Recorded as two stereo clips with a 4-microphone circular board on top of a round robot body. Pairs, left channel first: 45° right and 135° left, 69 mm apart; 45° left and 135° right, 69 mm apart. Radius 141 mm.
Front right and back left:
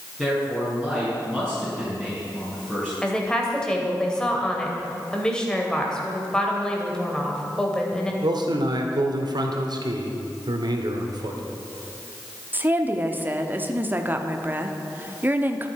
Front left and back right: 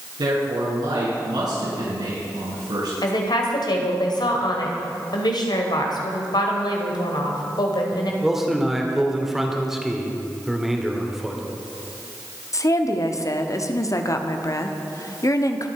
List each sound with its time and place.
0.2 s a man speaking: 125° right, 5.5 m
3.0 s a woman speaking: 35° left, 2.5 m
8.2 s a man speaking: 140° left, 2 m
12.5 s a woman speaking: 75° left, 1.3 m